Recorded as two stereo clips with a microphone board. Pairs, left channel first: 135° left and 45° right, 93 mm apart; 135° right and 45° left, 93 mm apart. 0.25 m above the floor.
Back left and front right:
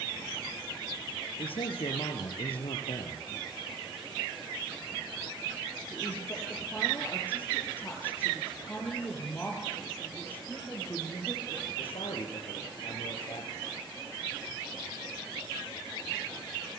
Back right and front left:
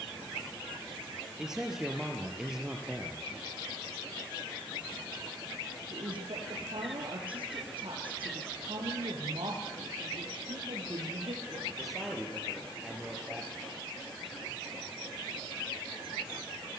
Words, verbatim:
He says your mama is not there. She is but the final artistic touch to this harmony of masterpieces which he had deliberately decided to hold as a family affair.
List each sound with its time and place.
1.4 s a man speaking: 130° left, 4.5 m
5.9 s a woman speaking: 65° left, 6.5 m
11.8 s a man speaking: 135° left, 5.5 m